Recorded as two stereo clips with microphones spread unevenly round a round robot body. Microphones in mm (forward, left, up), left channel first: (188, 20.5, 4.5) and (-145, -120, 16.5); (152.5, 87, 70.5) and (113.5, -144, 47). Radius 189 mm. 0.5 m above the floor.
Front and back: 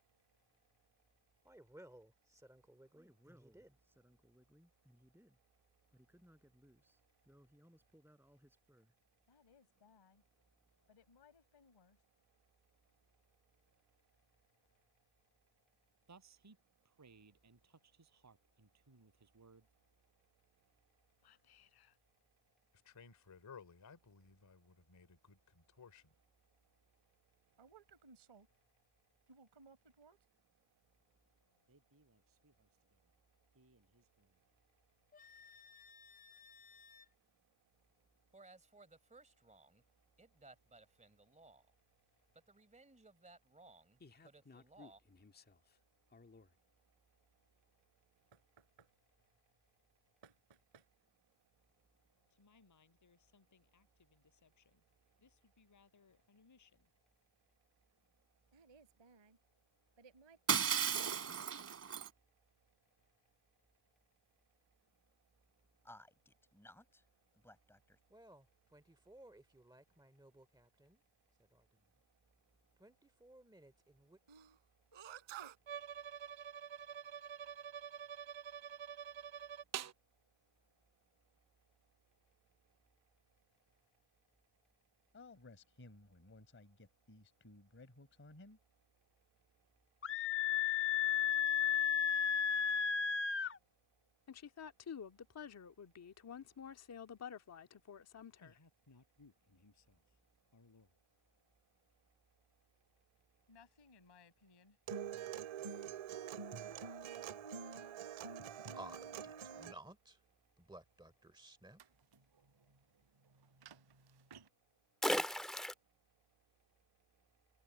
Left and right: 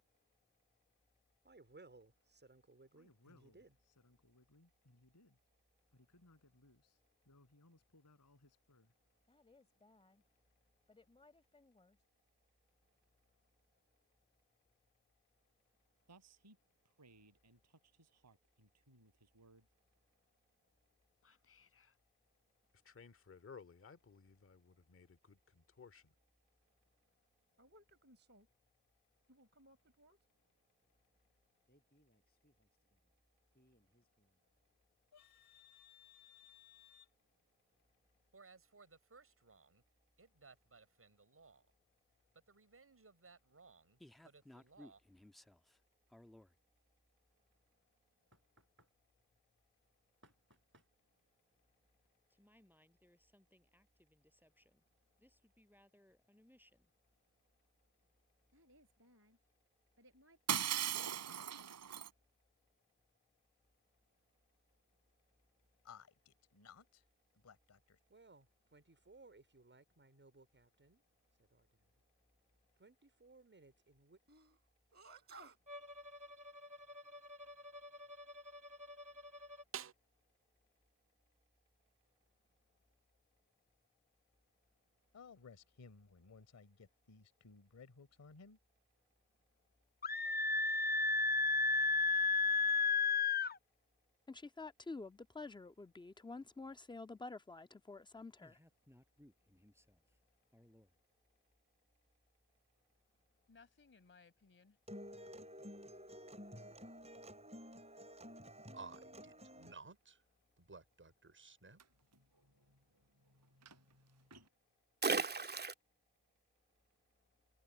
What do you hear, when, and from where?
1.4 s a man speaking: 75° right
2.9 s a man speaking: 120° left
9.3 s a woman speaking: 15° left
16.1 s a man speaking: 110° right
21.2 s whispering: 55° left
22.7 s a man speaking: 60° left
27.6 s a man speaking: 150° right
31.7 s a man speaking: 145° left
35.1 s a flute: 95° left
38.3 s a man speaking: 85° right
44.0 s a man speaking: 15° right
48.3 s knocking: 150° right
52.3 s a woman speaking: 20° right
58.5 s a woman speaking: 150° right
60.5 s breaking glass: 105° right
65.8 s a man speaking: 105° left
68.1 s a woman speaking: 80° right
74.3 s a sneeze: 155° right
75.7 s a violin: 165° right
79.7 s a snare drum: 110° right
85.1 s a man speaking: 85° left
90.0 s a scream: 50° left
94.3 s a woman speaking: 10° left
98.4 s a man speaking: 20° right
103.5 s a woman speaking: 45° left
104.9 s a guitar: 170° right
108.7 s a man speaking: 80° right
111.8 s footsteps: 130° right; by 114.5 s 135° right
115.0 s a splash: 65° right